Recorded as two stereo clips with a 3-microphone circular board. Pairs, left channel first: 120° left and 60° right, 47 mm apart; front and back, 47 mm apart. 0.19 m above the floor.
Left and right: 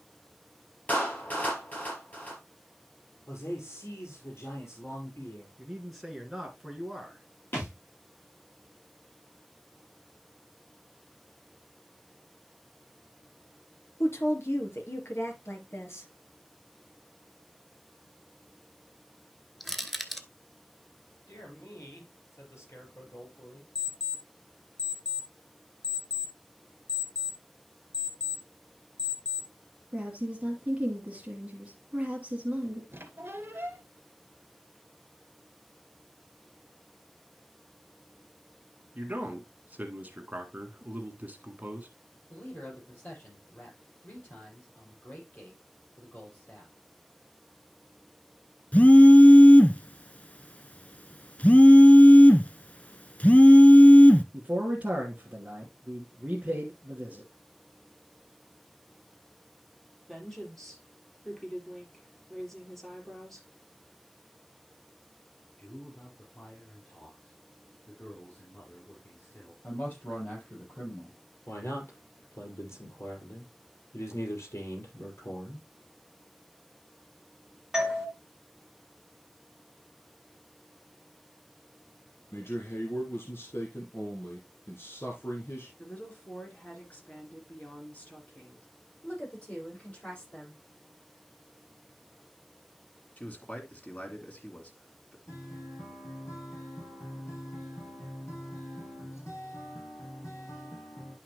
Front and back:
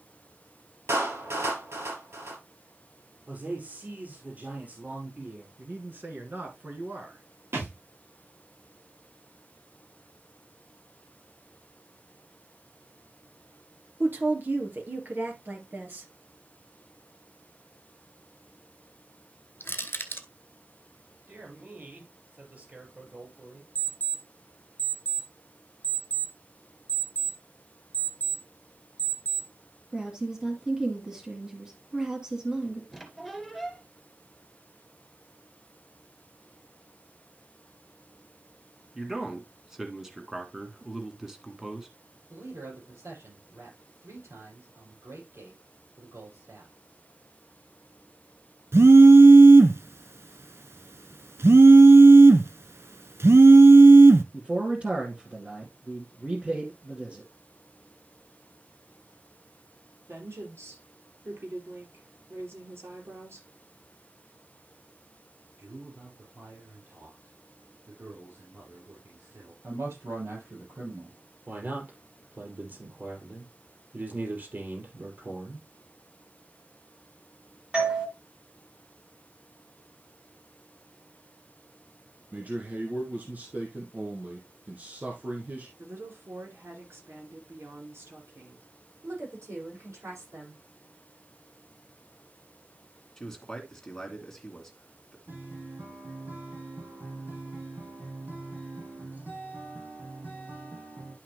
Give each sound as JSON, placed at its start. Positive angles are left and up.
{"t": 0.9, "sound": "a clap", "azimuth_deg": 175, "distance_m": 4.0}
{"t": 3.3, "sound": "a man speaking", "azimuth_deg": 130, "distance_m": 4.0}
{"t": 5.6, "sound": "a man speaking", "azimuth_deg": -150, "distance_m": 2.0}
{"t": 7.5, "sound": "a thud", "azimuth_deg": 160, "distance_m": 6.0}
{"t": 14.0, "sound": "a woman speaking", "azimuth_deg": 140, "distance_m": 3.0}
{"t": 19.6, "sound": "crushing", "azimuth_deg": 35, "distance_m": 1.0}
{"t": 21.3, "sound": "a man speaking", "azimuth_deg": 125, "distance_m": 4.0}
{"t": 23.8, "sound": "an alarm clock", "azimuth_deg": 50, "distance_m": 1.9}
{"t": 29.9, "sound": "a woman speaking", "azimuth_deg": -110, "distance_m": 2.0}
{"t": 32.9, "sound": "a squeak", "azimuth_deg": -95, "distance_m": 2.5}
{"t": 39.0, "sound": "a man speaking", "azimuth_deg": -105, "distance_m": 1.9}
{"t": 42.3, "sound": "a man speaking", "azimuth_deg": 170, "distance_m": 6.0}
{"t": 48.7, "sound": "a phone buzzing", "azimuth_deg": 175, "distance_m": 0.8}
{"t": 54.3, "sound": "a man speaking", "azimuth_deg": -120, "distance_m": 2.0}
{"t": 60.1, "sound": "a woman speaking", "azimuth_deg": -160, "distance_m": 4.0}
{"t": 65.6, "sound": "a man speaking", "azimuth_deg": 175, "distance_m": 4.0}
{"t": 69.6, "sound": "a man speaking", "azimuth_deg": 170, "distance_m": 6.0}
{"t": 71.5, "sound": "a man speaking", "azimuth_deg": 135, "distance_m": 4.5}
{"t": 77.7, "sound": "a doorbell", "azimuth_deg": -135, "distance_m": 2.0}
{"t": 82.3, "sound": "a man speaking", "azimuth_deg": 135, "distance_m": 2.0}
{"t": 85.8, "sound": "a woman speaking", "azimuth_deg": 170, "distance_m": 3.0}
{"t": 89.0, "sound": "a woman speaking", "azimuth_deg": 180, "distance_m": 7.0}
{"t": 93.2, "sound": "a man speaking", "azimuth_deg": 75, "distance_m": 2.0}
{"t": 95.3, "sound": "a guitar", "azimuth_deg": 135, "distance_m": 5.0}